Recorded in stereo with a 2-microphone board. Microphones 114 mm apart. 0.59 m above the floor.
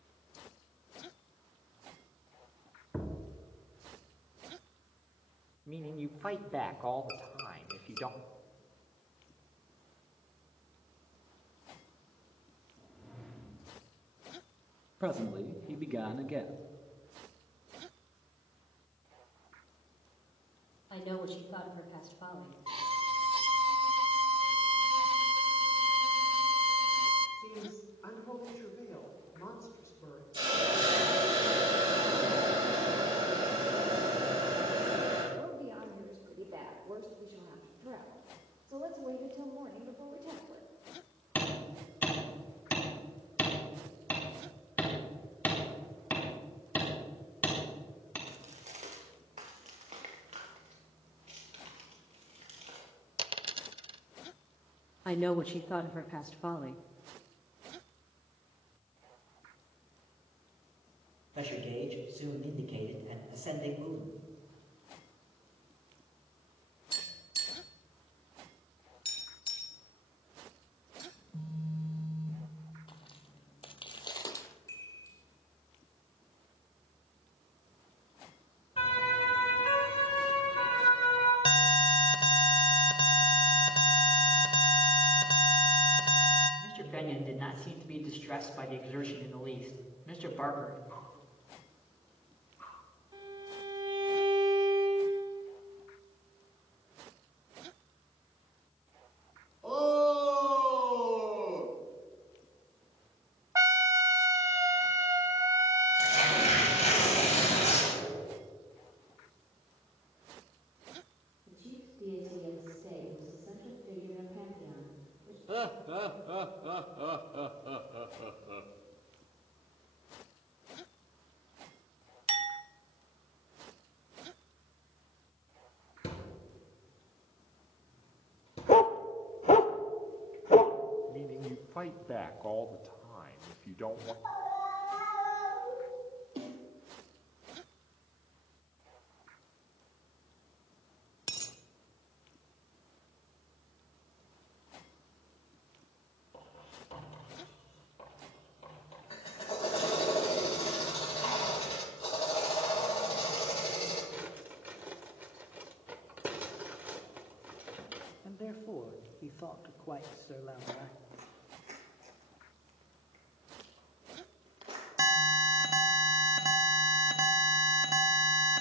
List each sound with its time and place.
2.9 s a thud: 10° left (ahead or behind), 2 m
5.7 s a man speaking: 5° right (ahead or behind), 1.1 m
7.1 s tapping: 10° left (ahead or behind), 0.8 m
12.8 s a whoosh: centre (ahead or behind), 1.4 m
15.0 s a man speaking: 10° right (ahead or behind), 1.1 m
20.9 s a woman speaking: 55° left (ahead or behind), 3 m
22.7 s a violin: 50° right (ahead or behind), 0.8 m
27.4 s a woman speaking: 25° left (ahead or behind), 6 m
30.3 s a hiss: 50° right (ahead or behind), 6 m
35.4 s a woman speaking: 40° right (ahead or behind), 1.9 m
41.4 s hammering: 15° left (ahead or behind), 4.5 m
48.3 s footsteps: 75° right (ahead or behind), 2.0 m; by 52.9 s 65° right (ahead or behind), 6 m
53.2 s a dropped coin: 50° right (ahead or behind), 0.5 m
55.0 s a woman speaking: 10° left (ahead or behind), 0.6 m
61.4 s a man speaking: 80° right, 4.5 m
66.9 s tapping: 50° left (ahead or behind), 4 m
71.2 s a phone buzzing: 10° left (ahead or behind), 5 m
72.9 s footsteps: 45° left (ahead or behind), 1.1 m; by 74.5 s 25° left (ahead or behind), 1.1 m
74.7 s a chime: 25° left (ahead or behind), 3.5 m
78.8 s a siren: 60° left (ahead or behind), 7 m; by 81.3 s 50° left (ahead or behind), 9.5 m
81.5 s an alarm: 50° left (ahead or behind), 1.3 m
86.6 s a man speaking: 10° left (ahead or behind), 4 m
90.9 s a whoosh: 15° left (ahead or behind), 8 m
93.1 s a violin: 45° right (ahead or behind), 2.5 m
99.6 s a shout: 5° right (ahead or behind), 6.5 m
103.5 s a trumpet: 30° right (ahead or behind), 0.7 m
106.0 s tearing paper: 80° left, 9 m
111.5 s a woman speaking: 25° right (ahead or behind), 4 m
115.5 s laughter: 55° right (ahead or behind), 1.0 m
122.3 s a clink: 60° right (ahead or behind), 0.7 m
126.0 s a thud: 65° left (ahead or behind), 2.5 m
128.7 s a dog barking: 85° left, 0.5 m
131.1 s a man speaking: 5° left (ahead or behind), 0.8 m
134.2 s a scream: 30° left (ahead or behind), 5.5 m
136.4 s a snare drum: 55° right (ahead or behind), 3 m
141.3 s a dropped coin: 30° left (ahead or behind), 0.7 m
146.3 s writing: 75° left (ahead or behind), 8 m
149.1 s a drill: 60° left (ahead or behind), 3 m
154.1 s a drawer: 15° right (ahead or behind), 1.2 m
158.2 s a man speaking: 20° left (ahead or behind), 1.2 m
160.7 s footsteps: 65° right (ahead or behind), 1.8 m; by 164.9 s 55° right (ahead or behind), 5 m
165.0 s an alarm: 30° right (ahead or behind), 1.6 m